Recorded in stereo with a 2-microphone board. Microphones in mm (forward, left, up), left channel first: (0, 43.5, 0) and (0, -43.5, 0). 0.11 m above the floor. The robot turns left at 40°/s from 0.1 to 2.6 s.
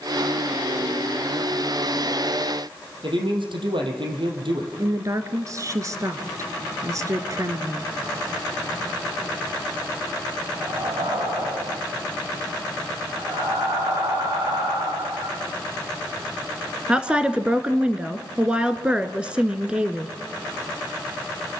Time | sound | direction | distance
3.0 | a man speaking | 70° right (ahead or behind) | 4 m
4.8 | a woman speaking | 40° right (ahead or behind) | 1.4 m
10.6 | breathing | 75° right (ahead or behind) | 7.5 m
16.9 | a woman speaking | 10° right (ahead or behind) | 1.2 m